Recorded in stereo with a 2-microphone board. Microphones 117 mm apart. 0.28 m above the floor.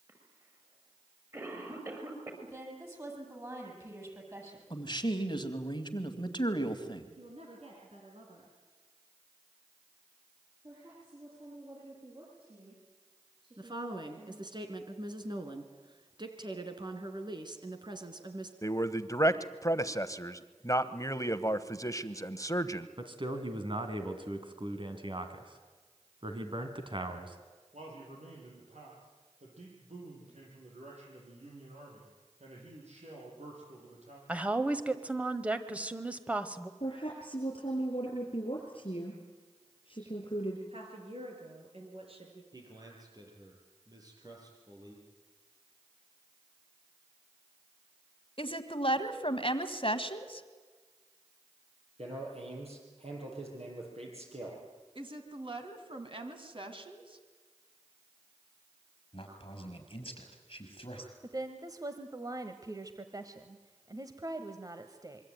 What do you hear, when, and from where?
0.1 s a cough: 25° right (ahead or behind), 6.5 m
2.4 s a woman speaking: 25° right (ahead or behind), 7.5 m
4.7 s a man speaking: 40° left (ahead or behind), 2 m
7.2 s a woman speaking: 65° right (ahead or behind), 4 m
10.6 s a woman speaking: 45° right (ahead or behind), 10 m
13.6 s a woman speaking: 40° right (ahead or behind), 2.5 m
18.6 s a man speaking: 30° left (ahead or behind), 1.1 m
23.0 s a man speaking: 45° right (ahead or behind), 2.5 m
27.7 s a man speaking: 70° right (ahead or behind), 9.5 m
34.3 s a woman speaking: 10° right (ahead or behind), 1.4 m
36.8 s a woman speaking: 50° left (ahead or behind), 6 m
40.7 s a woman speaking: 55° right (ahead or behind), 6 m
42.5 s a man speaking: 35° right (ahead or behind), 6.5 m
48.4 s a woman speaking: 50° left (ahead or behind), 1.7 m
52.0 s a man speaking: 60° right (ahead or behind), 8.5 m
55.0 s a woman speaking: 50° right (ahead or behind), 2.5 m
59.1 s a man speaking: 45° left (ahead or behind), 6 m
61.2 s a woman speaking: 30° right (ahead or behind), 1.4 m